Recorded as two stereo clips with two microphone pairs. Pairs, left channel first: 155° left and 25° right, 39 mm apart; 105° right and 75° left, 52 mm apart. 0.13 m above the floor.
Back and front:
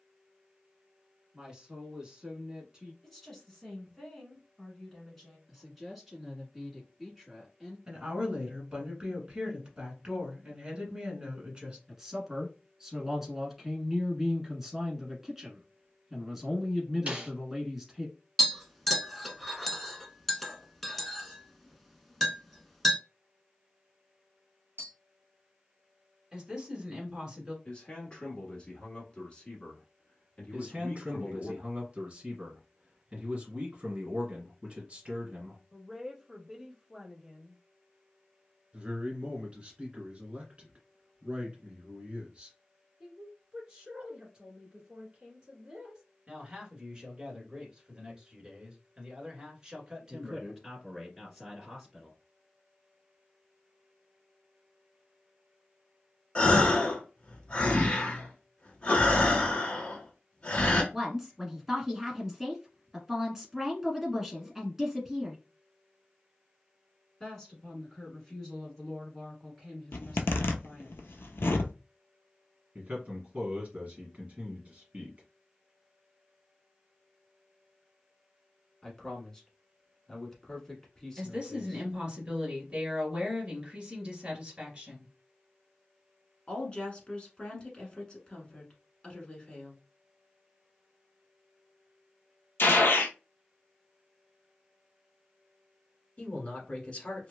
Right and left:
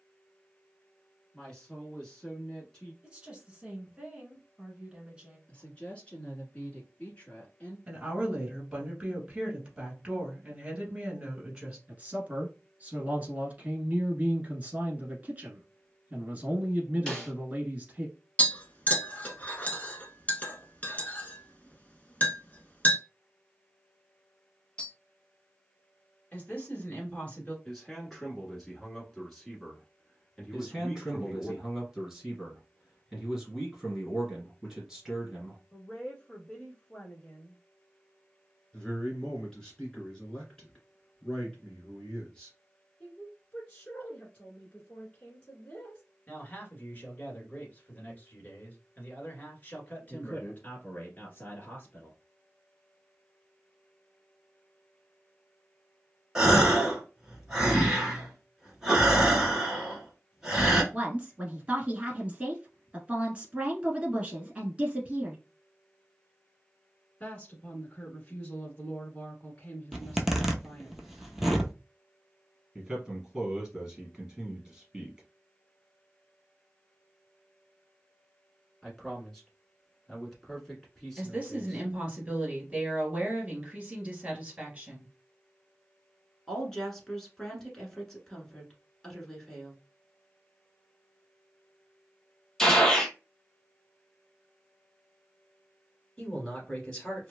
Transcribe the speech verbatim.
My soul is so knit to... It's just the same thing, argued Imogen. A suggestion that a Vedic Vitra and... An hour later, Bunderby appeared at the back door and handed me a note addressed... At supper, Sir Launcelot came near being consigned to the kitchen, and was only admitted to the ladies' table. As this is an impossibility... His hand trembled as he hung up the receiver, and he was weak from the... as he hung up the receiver, and he was weak from the organ which had stirred him. Hooray for Biddy Flanagan. The very moment a speaker is elected, write me who he is. You would surely have told me before it came to this. Now half of you shall gather grapes for the next few days, and the other half shall cut timber. You couldn't operate outside a hospital. Once, when he thought he had him safe, the fawn sprang over the bushes and disappeared. Fast upon the curt refusal of the Lord of Arkle came his messenger defiant. He kept them closed as he continued to speak. I promised, and with perfect peace. As this is an impossibility, they are aware of increasing dissatisfaction. All Jasper's frantic efforts at comfort utterly failed. He will not break his heart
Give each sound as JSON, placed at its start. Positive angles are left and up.
{"t": 1.3, "sound": "a woman speaking", "azimuth_deg": -55, "distance_m": 1.1}
{"t": 3.0, "sound": "a woman speaking", "azimuth_deg": 80, "distance_m": 1.4}
{"t": 5.5, "sound": "a woman speaking", "azimuth_deg": -115, "distance_m": 1.7}
{"t": 7.9, "sound": "a woman speaking", "azimuth_deg": 10, "distance_m": 1.5}
{"t": 11.9, "sound": "a man speaking", "azimuth_deg": 50, "distance_m": 1.2}
{"t": 17.1, "sound": "a snare drum", "azimuth_deg": -35, "distance_m": 1.9}
{"t": 18.4, "sound": "tapping", "azimuth_deg": -125, "distance_m": 0.6}
{"t": 24.8, "sound": "tapping", "azimuth_deg": -35, "distance_m": 0.7}
{"t": 26.3, "sound": "a woman speaking", "azimuth_deg": -85, "distance_m": 1.5}
{"t": 27.6, "sound": "a man speaking", "azimuth_deg": 170, "distance_m": 1.1}
{"t": 30.5, "sound": "a man speaking", "azimuth_deg": -5, "distance_m": 1.9}
{"t": 35.7, "sound": "a woman speaking", "azimuth_deg": -100, "distance_m": 1.1}
{"t": 38.7, "sound": "a man speaking", "azimuth_deg": -40, "distance_m": 1.9}
{"t": 43.0, "sound": "a woman speaking", "azimuth_deg": -55, "distance_m": 1.5}
{"t": 46.3, "sound": "a man speaking", "azimuth_deg": -80, "distance_m": 1.3}
{"t": 50.1, "sound": "a man speaking", "azimuth_deg": -115, "distance_m": 1.5}
{"t": 56.4, "sound": "a gasp", "azimuth_deg": 140, "distance_m": 1.2}
{"t": 60.9, "sound": "a woman speaking", "azimuth_deg": 50, "distance_m": 1.3}
{"t": 67.2, "sound": "a woman speaking", "azimuth_deg": -140, "distance_m": 1.2}
{"t": 69.9, "sound": "a zipper", "azimuth_deg": 155, "distance_m": 0.6}
{"t": 72.8, "sound": "a man speaking", "azimuth_deg": -5, "distance_m": 1.9}
{"t": 78.8, "sound": "a man speaking", "azimuth_deg": 180, "distance_m": 1.1}
{"t": 81.2, "sound": "a woman speaking", "azimuth_deg": 15, "distance_m": 1.5}
{"t": 86.5, "sound": "a woman speaking", "azimuth_deg": 175, "distance_m": 1.2}
{"t": 92.6, "sound": "a gunshot", "azimuth_deg": 170, "distance_m": 0.6}
{"t": 96.2, "sound": "a man speaking", "azimuth_deg": 180, "distance_m": 1.2}